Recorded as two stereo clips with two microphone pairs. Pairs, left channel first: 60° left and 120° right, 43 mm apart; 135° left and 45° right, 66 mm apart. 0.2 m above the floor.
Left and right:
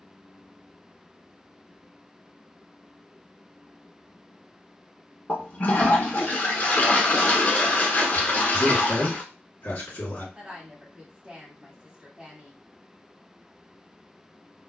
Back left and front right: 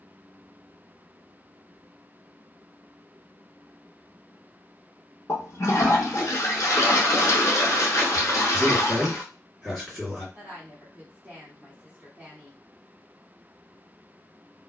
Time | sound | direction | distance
5.3 | a toilet flushing | 105° left | 0.9 m
8.5 | a man speaking | 35° left | 1.9 m
10.3 | a woman speaking | 80° right | 1.2 m